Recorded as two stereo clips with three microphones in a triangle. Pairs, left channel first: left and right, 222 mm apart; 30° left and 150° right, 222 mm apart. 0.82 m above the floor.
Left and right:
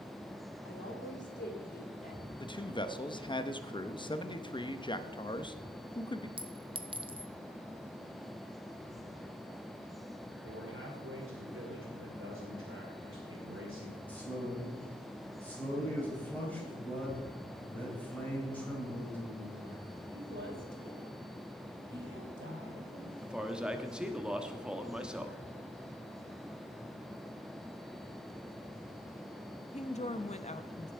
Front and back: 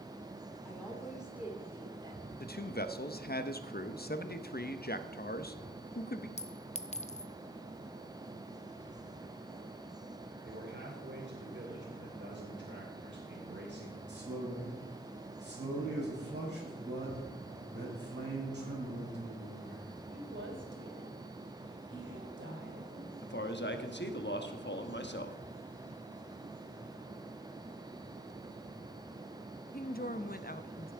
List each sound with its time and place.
0.7 s a woman speaking: 115° left, 3 m; by 2.2 s 145° left, 3 m
2.4 s a man speaking: 30° left, 0.7 m
6.4 s a clink: 30° right, 0.5 m
10.4 s a man speaking: 115° right, 2.5 m
14.0 s a man speaking: 175° left, 5.5 m
20.1 s a woman speaking: 120° right, 3 m
23.2 s a man speaking: 5° right, 1.1 m
29.7 s a woman speaking: 50° left, 0.6 m